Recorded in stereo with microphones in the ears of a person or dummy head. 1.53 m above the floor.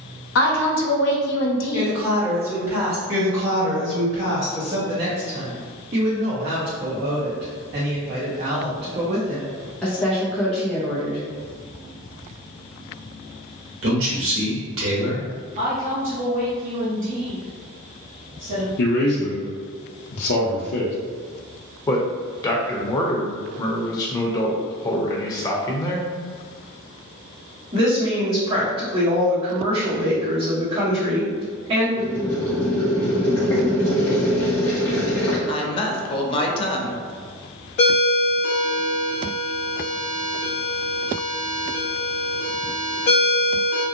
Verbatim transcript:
I come to awake you indeed. Hear the clatter as we pass. Hear the clatter as we pass, so the next time he would know how to go about it. And he invited Alan to go with him. A special coach he had ordered. Don't you see, Taylor? I come to awake you indeed. Said he raised it and saw her face. But Doctor Mortimer was no doubt already stocking there. This means practically all the commercial bakers of the country, and I must hold my tongue.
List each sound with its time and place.
0.3 s a woman speaking: 70° left (ahead or behind), 0.8 m
1.7 s a woman speaking: 15° right (ahead or behind), 1.7 m
3.1 s a woman speaking: 50° right (ahead or behind), 1.5 m
4.9 s a woman speaking: 35° right (ahead or behind), 0.5 m
9.8 s a woman speaking: 5° left (ahead or behind), 0.6 m
13.8 s a man speaking: 80° right, 1.2 m
15.6 s a woman speaking: 45° right (ahead or behind), 0.7 m
18.8 s a man speaking: 60° left (ahead or behind), 0.5 m
21.9 s a man speaking: 20° left (ahead or behind), 0.5 m
27.7 s a woman speaking: 30° right (ahead or behind), 1.4 m
32.0 s boiling: 15° left (ahead or behind), 0.7 m
35.5 s a woman speaking: 30° left (ahead or behind), 0.6 m
37.8 s a ringtone: 40° left (ahead or behind), 0.6 m